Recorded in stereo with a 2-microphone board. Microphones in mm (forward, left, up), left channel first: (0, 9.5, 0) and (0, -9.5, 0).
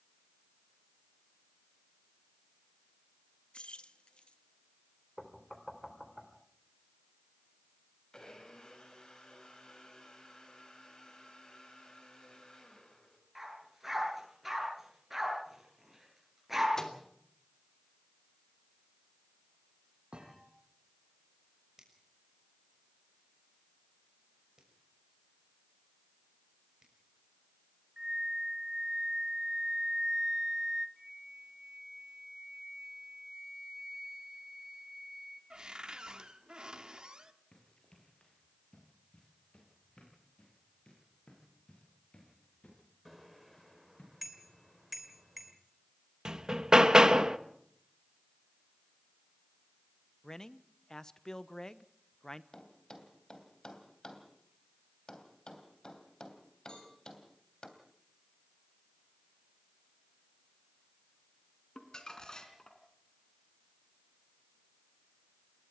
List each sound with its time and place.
3.5 s keys jangling: 70° left (ahead or behind), 0.8 m
5.2 s knocking: centre (ahead or behind), 3.5 m
8.1 s a blender: 45° left (ahead or behind), 5.5 m
13.3 s a dog barking: 15° right (ahead or behind), 9.5 m
16.8 s a microwave: 30° left (ahead or behind), 3 m
20.1 s a thud: 65° right (ahead or behind), 5.5 m
21.8 s a finger snap: 30° right (ahead or behind), 6.5 m
28.0 s a flute: 35° right (ahead or behind), 1.7 m
31.0 s a flute: 25° right (ahead or behind), 4 m
35.5 s a cupboard door: 50° right (ahead or behind), 1.4 m
37.5 s running footsteps: 50° left (ahead or behind), 7 m; by 44.0 s 85° left, 12.5 m
43.0 s a bicycle bell: centre (ahead or behind), 3 m
46.2 s hammering: 35° right (ahead or behind), 1.1 m
50.2 s a man speaking: 45° left (ahead or behind), 0.9 m
52.5 s a thud: 45° left (ahead or behind), 2.5 m
56.7 s a cowbell: 55° left (ahead or behind), 7.5 m
61.8 s crumpling: 35° left (ahead or behind), 3 m